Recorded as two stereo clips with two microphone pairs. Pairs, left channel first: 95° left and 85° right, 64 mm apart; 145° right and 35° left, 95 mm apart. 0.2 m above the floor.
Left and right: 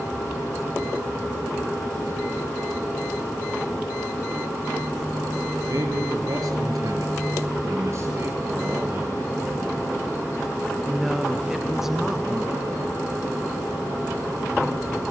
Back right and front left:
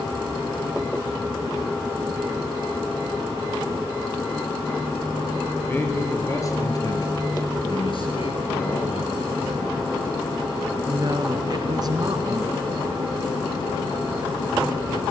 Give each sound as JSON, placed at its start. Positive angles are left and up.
{"t": 5.7, "sound": "a man speaking", "azimuth_deg": -75, "distance_m": 4.0}
{"t": 10.9, "sound": "a woman speaking", "azimuth_deg": 0, "distance_m": 2.0}